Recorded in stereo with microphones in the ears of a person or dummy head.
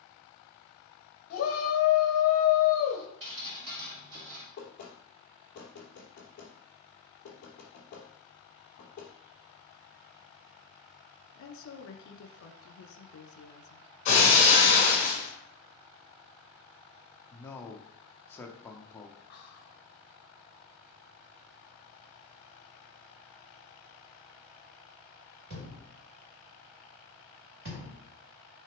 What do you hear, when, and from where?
1.3 s a shout: 45° left (ahead or behind), 1.2 m
3.2 s dripping: 60° right (ahead or behind), 1.7 m
4.6 s knocking: 50° left (ahead or behind), 3 m
11.3 s a woman speaking: 70° left (ahead or behind), 1.2 m
14.1 s breaking glass: 40° left (ahead or behind), 2.0 m
17.3 s a man speaking: 10° left (ahead or behind), 0.9 m
19.3 s whispering: 55° left (ahead or behind), 0.9 m
25.5 s a thud: 50° right (ahead or behind), 2 m